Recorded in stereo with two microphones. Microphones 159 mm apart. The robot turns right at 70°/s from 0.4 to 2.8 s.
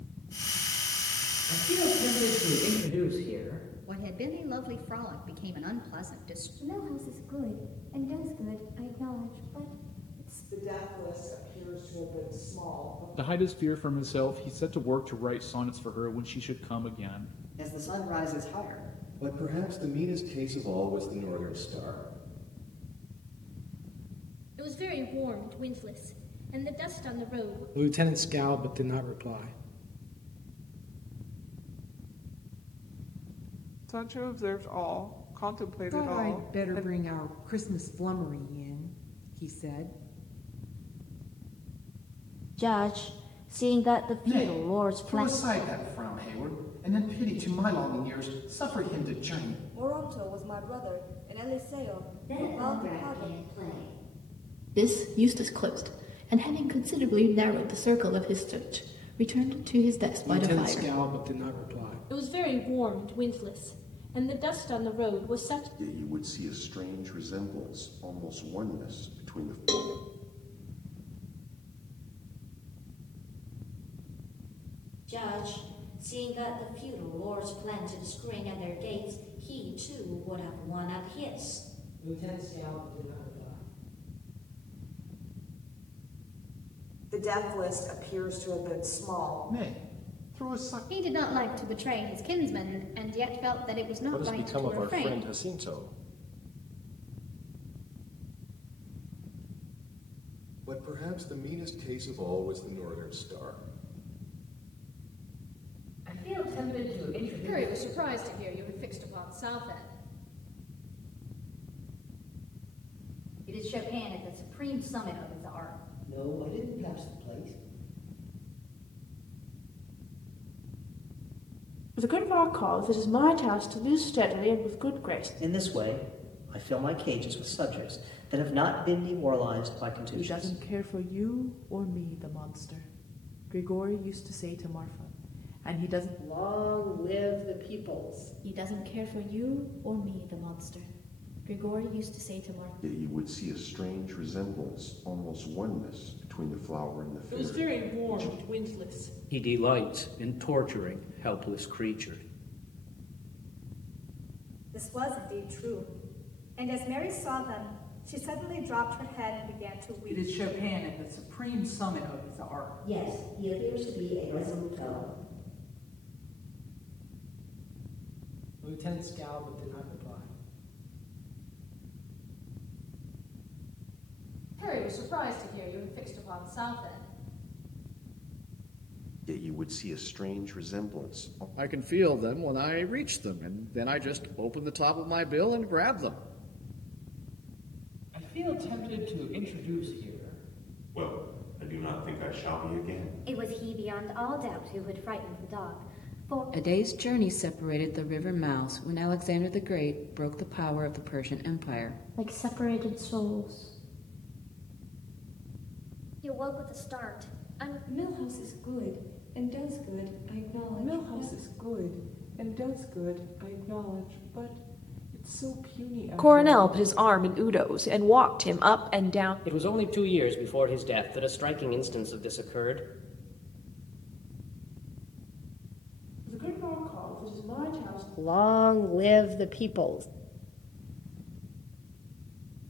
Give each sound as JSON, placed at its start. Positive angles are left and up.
{"t": 1.5, "sound": "a man speaking", "azimuth_deg": 70, "distance_m": 6.0}
{"t": 3.9, "sound": "a woman speaking", "side_deg": -70, "distance_m": 2.0}
{"t": 6.6, "sound": "a woman speaking", "side_deg": -10, "distance_m": 6.5}
{"t": 10.5, "sound": "a woman speaking", "side_deg": 80, "distance_m": 5.0}
{"t": 13.2, "sound": "a man speaking", "side_deg": 40, "distance_m": 0.5}
{"t": 17.6, "sound": "a man speaking", "side_deg": 50, "distance_m": 4.0}
{"t": 19.2, "sound": "a man speaking", "side_deg": -50, "distance_m": 5.5}
{"t": 24.6, "sound": "a woman speaking", "side_deg": -80, "distance_m": 1.9}
{"t": 27.8, "sound": "a man speaking", "side_deg": -65, "distance_m": 1.0}
{"t": 33.9, "sound": "a woman speaking", "side_deg": 20, "distance_m": 0.9}
{"t": 35.9, "sound": "a woman speaking", "side_deg": 75, "distance_m": 1.0}
{"t": 42.6, "sound": "a woman speaking", "side_deg": 5, "distance_m": 0.6}
{"t": 44.2, "sound": "a man speaking", "side_deg": 15, "distance_m": 9.5}
{"t": 49.7, "sound": "a woman speaking", "side_deg": -35, "distance_m": 3.0}
{"t": 52.3, "sound": "a woman speaking", "side_deg": 80, "distance_m": 5.0}
{"t": 54.8, "sound": "a woman speaking", "side_deg": -55, "distance_m": 1.9}
{"t": 60.2, "sound": "a man speaking", "side_deg": -70, "distance_m": 2.5}
{"t": 62.1, "sound": "a woman speaking", "side_deg": 30, "distance_m": 2.0}
{"t": 65.8, "sound": "a man speaking", "side_deg": -25, "distance_m": 2.5}
{"t": 69.7, "sound": "a cowbell", "side_deg": -25, "distance_m": 1.3}
{"t": 75.1, "sound": "a woman speaking", "side_deg": 55, "distance_m": 6.0}
{"t": 82.0, "sound": "a man speaking", "side_deg": 65, "distance_m": 7.5}
{"t": 87.1, "sound": "a woman speaking", "side_deg": 15, "distance_m": 5.0}
{"t": 89.5, "sound": "a man speaking", "side_deg": -20, "distance_m": 1.1}
{"t": 90.9, "sound": "a woman speaking", "side_deg": -70, "distance_m": 3.0}
{"t": 94.1, "sound": "a man speaking", "side_deg": -30, "distance_m": 1.0}
{"t": 100.7, "sound": "a man speaking", "side_deg": -30, "distance_m": 3.0}
{"t": 106.0, "sound": "a man speaking", "side_deg": 0, "distance_m": 7.5}
{"t": 107.4, "sound": "a woman speaking", "side_deg": -85, "distance_m": 3.5}
{"t": 113.5, "sound": "a woman speaking", "side_deg": 10, "distance_m": 6.5}
{"t": 116.1, "sound": "a man speaking", "side_deg": 55, "distance_m": 7.5}
{"t": 122.0, "sound": "a woman speaking", "side_deg": 35, "distance_m": 1.5}
{"t": 125.4, "sound": "a man speaking", "side_deg": -35, "distance_m": 3.0}
{"t": 130.2, "sound": "a woman speaking", "side_deg": 20, "distance_m": 0.9}
{"t": 136.2, "sound": "a woman speaking", "side_deg": 75, "distance_m": 3.5}
{"t": 138.4, "sound": "a woman speaking", "side_deg": -75, "distance_m": 3.0}
{"t": 142.8, "sound": "a man speaking", "side_deg": 5, "distance_m": 1.7}
{"t": 147.3, "sound": "a woman speaking", "side_deg": -65, "distance_m": 3.5}
{"t": 149.3, "sound": "a man speaking", "side_deg": 65, "distance_m": 1.1}
{"t": 154.7, "sound": "a woman speaking", "side_deg": -15, "distance_m": 5.0}
{"t": 160.1, "sound": "a woman speaking", "side_deg": 15, "distance_m": 3.5}
{"t": 162.8, "sound": "a woman speaking", "side_deg": 50, "distance_m": 7.0}
{"t": 168.6, "sound": "a man speaking", "side_deg": 15, "distance_m": 7.5}
{"t": 174.6, "sound": "a woman speaking", "side_deg": 25, "distance_m": 9.5}
{"t": 179.3, "sound": "a man speaking", "side_deg": 5, "distance_m": 1.2}
{"t": 181.6, "sound": "a man speaking", "side_deg": -75, "distance_m": 0.5}
{"t": 188.1, "sound": "a man speaking", "side_deg": -50, "distance_m": 7.5}
{"t": 190.9, "sound": "a man speaking", "side_deg": 65, "distance_m": 6.0}
{"t": 193.3, "sound": "a woman speaking", "side_deg": -10, "distance_m": 4.0}
{"t": 196.5, "sound": "a woman speaking", "side_deg": 75, "distance_m": 1.0}
{"t": 202.2, "sound": "a woman speaking", "side_deg": 15, "distance_m": 1.5}
{"t": 206.2, "sound": "a woman speaking", "side_deg": 0, "distance_m": 3.5}
{"t": 207.9, "sound": "a woman speaking", "side_deg": 55, "distance_m": 4.5}
{"t": 210.8, "sound": "a woman speaking", "side_deg": -10, "distance_m": 3.5}
{"t": 216.2, "sound": "a woman speaking", "side_deg": -5, "distance_m": 0.7}
{"t": 219.4, "sound": "a man speaking", "side_deg": 40, "distance_m": 1.2}
{"t": 226.3, "sound": "a woman speaking", "side_deg": 35, "distance_m": 7.5}
{"t": 228.2, "sound": "a woman speaking", "side_deg": 50, "distance_m": 0.6}